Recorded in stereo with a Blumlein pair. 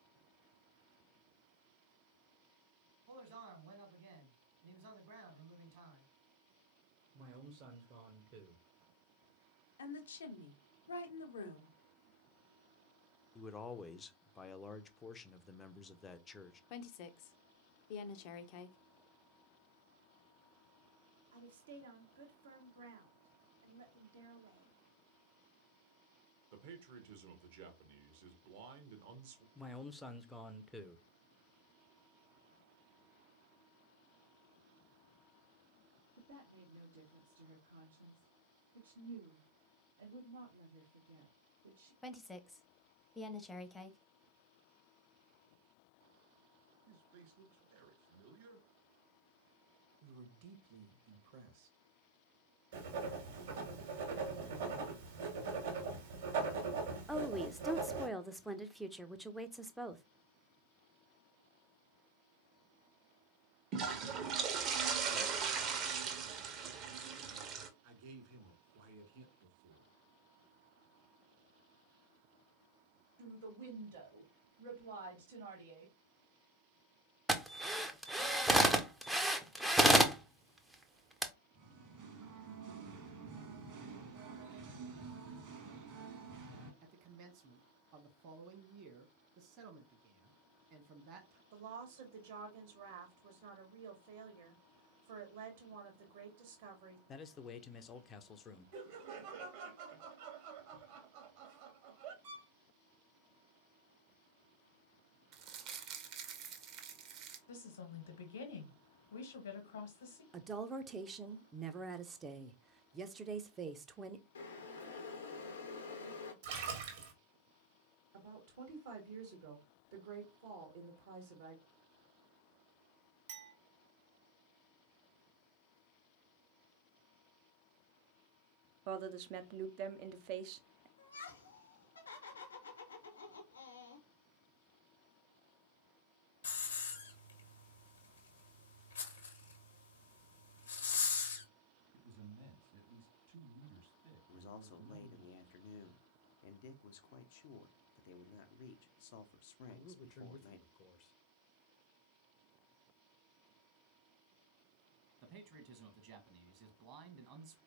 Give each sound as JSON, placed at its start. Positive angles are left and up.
{"t": 3.1, "sound": "a man speaking", "azimuth_deg": -55, "distance_m": 1.8}
{"t": 7.1, "sound": "a man speaking", "azimuth_deg": -40, "distance_m": 1.0}
{"t": 9.8, "sound": "a woman speaking", "azimuth_deg": 65, "distance_m": 0.8}
{"t": 13.3, "sound": "a man speaking", "azimuth_deg": 20, "distance_m": 0.6}
{"t": 16.7, "sound": "a woman speaking", "azimuth_deg": 45, "distance_m": 0.7}
{"t": 21.3, "sound": "a woman speaking", "azimuth_deg": -65, "distance_m": 1.1}
{"t": 26.5, "sound": "a man speaking", "azimuth_deg": -50, "distance_m": 1.1}
{"t": 29.6, "sound": "a man speaking", "azimuth_deg": 5, "distance_m": 0.7}
{"t": 36.2, "sound": "a woman speaking", "azimuth_deg": -65, "distance_m": 1.1}
{"t": 42.0, "sound": "a woman speaking", "azimuth_deg": 10, "distance_m": 0.8}
{"t": 46.9, "sound": "a man speaking", "azimuth_deg": -50, "distance_m": 1.9}
{"t": 50.0, "sound": "a woman speaking", "azimuth_deg": -50, "distance_m": 1.3}
{"t": 52.7, "sound": "writing", "azimuth_deg": -60, "distance_m": 1.6}
{"t": 57.1, "sound": "a woman speaking", "azimuth_deg": 0, "distance_m": 0.6}
{"t": 63.7, "sound": "a toilet flushing", "azimuth_deg": -35, "distance_m": 0.9}
{"t": 67.8, "sound": "a man speaking", "azimuth_deg": -45, "distance_m": 1.6}
{"t": 73.2, "sound": "a woman speaking", "azimuth_deg": -55, "distance_m": 1.5}
{"t": 77.3, "sound": "a drill", "azimuth_deg": -5, "distance_m": 0.6}
{"t": 81.5, "sound": "singing", "azimuth_deg": -40, "distance_m": 1.4}
{"t": 86.8, "sound": "a man speaking", "azimuth_deg": -40, "distance_m": 1.3}
{"t": 91.5, "sound": "a woman speaking", "azimuth_deg": -55, "distance_m": 1.5}
{"t": 97.1, "sound": "a man speaking", "azimuth_deg": 25, "distance_m": 0.6}
{"t": 98.7, "sound": "laughter", "azimuth_deg": -50, "distance_m": 1.4}
{"t": 102.2, "sound": "a violin", "azimuth_deg": -65, "distance_m": 1.6}
{"t": 105.3, "sound": "crumpling", "azimuth_deg": -40, "distance_m": 0.9}
{"t": 107.5, "sound": "a woman speaking", "azimuth_deg": 70, "distance_m": 1.2}
{"t": 110.3, "sound": "a woman speaking", "azimuth_deg": -20, "distance_m": 0.6}
{"t": 114.3, "sound": "boiling", "azimuth_deg": 70, "distance_m": 0.9}
{"t": 116.4, "sound": "a splash", "azimuth_deg": -55, "distance_m": 1.5}
{"t": 118.1, "sound": "a woman speaking", "azimuth_deg": -60, "distance_m": 1.4}
{"t": 123.3, "sound": "a clink", "azimuth_deg": -55, "distance_m": 1.9}
{"t": 128.9, "sound": "a woman speaking", "azimuth_deg": -45, "distance_m": 0.6}
{"t": 131.0, "sound": "laughter", "azimuth_deg": 70, "distance_m": 1.0}
{"t": 136.4, "sound": "a hiss", "azimuth_deg": 70, "distance_m": 1.1}
{"t": 141.9, "sound": "a man speaking", "azimuth_deg": -55, "distance_m": 1.9}
{"t": 144.3, "sound": "a man speaking", "azimuth_deg": 50, "distance_m": 0.6}
{"t": 149.7, "sound": "a man speaking", "azimuth_deg": 40, "distance_m": 0.8}
{"t": 155.2, "sound": "a man speaking", "azimuth_deg": -40, "distance_m": 1.3}